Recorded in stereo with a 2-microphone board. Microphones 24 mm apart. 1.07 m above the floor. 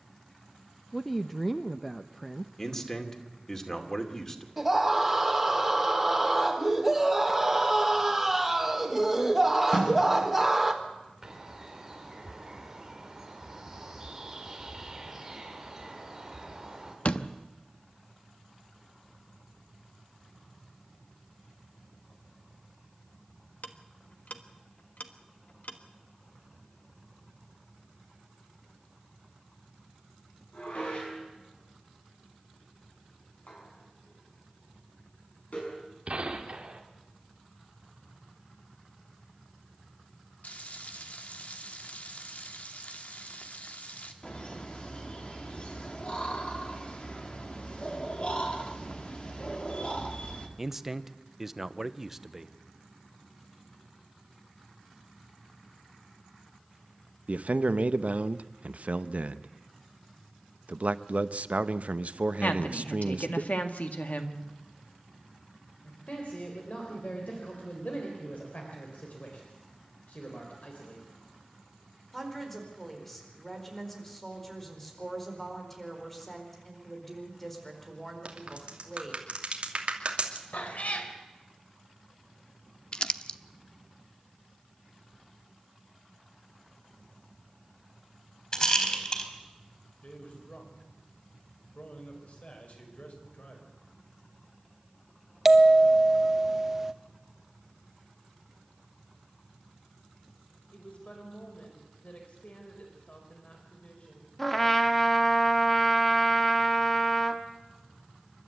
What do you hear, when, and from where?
0.9 s a woman speaking: 5° left (ahead or behind), 0.7 m
2.6 s a man speaking: 20° left (ahead or behind), 2.5 m
4.6 s a scream: 5° right (ahead or behind), 1.4 m
9.7 s a snare drum: 55° left (ahead or behind), 9 m
11.2 s a bird: 15° right (ahead or behind), 3.5 m
17.1 s a door slam: 50° left (ahead or behind), 0.8 m
23.6 s ticking: 65° left (ahead or behind), 1.2 m
30.5 s dishes clattering: 65° left (ahead or behind), 6 m
36.1 s a gunshot: 40° right (ahead or behind), 2.5 m
40.4 s frying: 70° left (ahead or behind), 1.9 m
44.2 s laughter: 45° left (ahead or behind), 3 m
50.6 s a man speaking: 15° right (ahead or behind), 0.7 m
57.3 s a man speaking: 65° right (ahead or behind), 0.8 m
62.4 s a woman speaking: 80° left, 1.9 m
65.8 s a man speaking: 70° left (ahead or behind), 3.5 m
72.1 s a woman speaking: 15° left (ahead or behind), 4.5 m
78.2 s a crack: 45° right (ahead or behind), 2.5 m
80.5 s a cat meowing: 70° left (ahead or behind), 2.5 m
82.9 s crumpling: 40° left (ahead or behind), 0.8 m
88.5 s a rattle: 30° left (ahead or behind), 4 m
90.0 s a man speaking: 65° left (ahead or behind), 6 m
95.5 s a bell: 15° right (ahead or behind), 1.1 m
100.7 s a woman speaking: 50° left (ahead or behind), 5 m
104.4 s a trumpet: 15° left (ahead or behind), 1.3 m